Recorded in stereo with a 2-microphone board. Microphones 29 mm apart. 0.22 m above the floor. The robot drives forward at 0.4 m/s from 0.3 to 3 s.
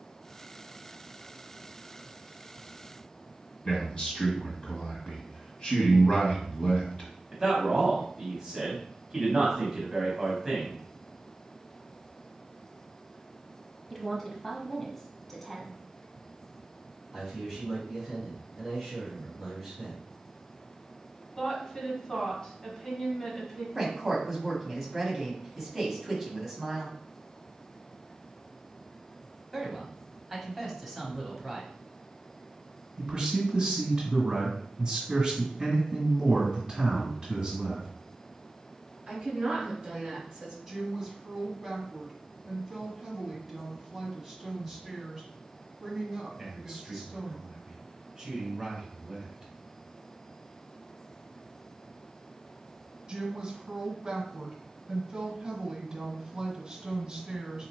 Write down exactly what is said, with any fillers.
And streetward Calliope, shooting right and left. If that were all, the youth said, he did not think it a very hard thing. It wanted five minutes to ten. I fear she might be offended, and I assured her of my respect. Thought fitted thought. Opinion met opinion. Frank Cork was working at his Renegade, his face twitching with a smile. Very well. I confess to some little pride. He perceived the sea to the right, and scarcely anything more of the town to his left. I could not have done that, says Jim was hurled backward and fell heavily down a flight of stone stairs, bringing up and against the stone, shooting right and left. Jim was hurled backward and fell heavily down a flight of stone stairs,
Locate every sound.
3.6 s a man speaking: 30° left (ahead or behind), 1.7 m
7.3 s a man speaking: 15° right (ahead or behind), 1.0 m
13.9 s a woman speaking: 10° left (ahead or behind), 1.0 m
17.1 s a man speaking: 5° left (ahead or behind), 1.8 m
21.4 s a woman speaking: 20° left (ahead or behind), 1.5 m
23.8 s a woman speaking: 5° right (ahead or behind), 1.2 m
29.5 s a man speaking: 5° left (ahead or behind), 1.0 m
33.0 s a man speaking: 30° right (ahead or behind), 1.8 m
39.1 s a woman speaking: 40° right (ahead or behind), 2.5 m
40.7 s a woman speaking: 10° right (ahead or behind), 1.3 m
46.4 s a man speaking: 20° right (ahead or behind), 1.6 m
53.1 s a woman speaking: 35° right (ahead or behind), 1.4 m